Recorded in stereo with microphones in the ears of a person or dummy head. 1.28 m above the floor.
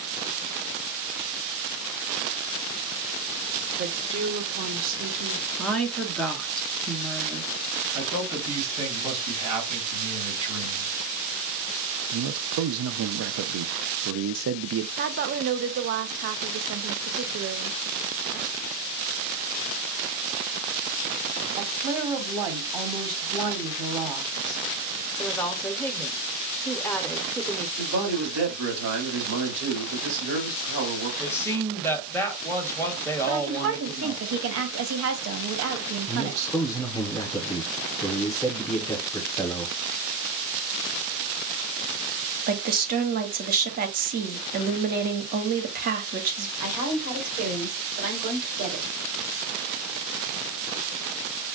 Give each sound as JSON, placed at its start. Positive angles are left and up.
{"t": 3.8, "sound": "a woman speaking", "side_deg": -60, "distance_m": 0.9}
{"t": 5.6, "sound": "a woman speaking", "side_deg": 5, "distance_m": 0.8}
{"t": 7.9, "sound": "a man speaking", "side_deg": -40, "distance_m": 2.0}
{"t": 12.1, "sound": "a man speaking", "side_deg": -85, "distance_m": 0.5}
{"t": 15.0, "sound": "a woman speaking", "side_deg": -60, "distance_m": 0.6}
{"t": 21.6, "sound": "a woman speaking", "side_deg": -15, "distance_m": 0.7}
{"t": 25.2, "sound": "a woman speaking", "side_deg": 5, "distance_m": 0.5}
{"t": 27.8, "sound": "a man speaking", "side_deg": -60, "distance_m": 2.5}
{"t": 31.2, "sound": "a man speaking", "side_deg": 15, "distance_m": 1.0}
{"t": 33.3, "sound": "a woman speaking", "side_deg": -75, "distance_m": 0.9}
{"t": 36.1, "sound": "a man speaking", "side_deg": 15, "distance_m": 0.8}
{"t": 42.5, "sound": "a woman speaking", "side_deg": -45, "distance_m": 0.8}
{"t": 46.6, "sound": "a woman speaking", "side_deg": -50, "distance_m": 3.0}